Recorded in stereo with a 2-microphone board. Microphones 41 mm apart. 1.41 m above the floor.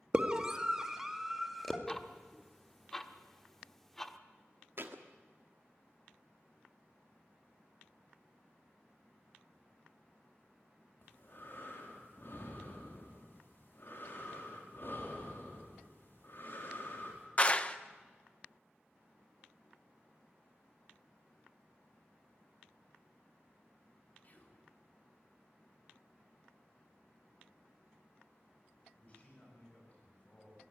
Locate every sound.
0.1 s a scream: 25° right (ahead or behind), 2 m; by 1.8 s 5° left (ahead or behind), 2.5 m
1.9 s ticking: 5° left (ahead or behind), 1.0 m
4.8 s a thud: 60° right (ahead or behind), 1.4 m
11.0 s breathing: 55° left (ahead or behind), 4 m
17.4 s a clap: 25° left (ahead or behind), 0.8 m
24.2 s whispering: 40° left (ahead or behind), 3 m
29.0 s a man speaking: 30° left (ahead or behind), 8.5 m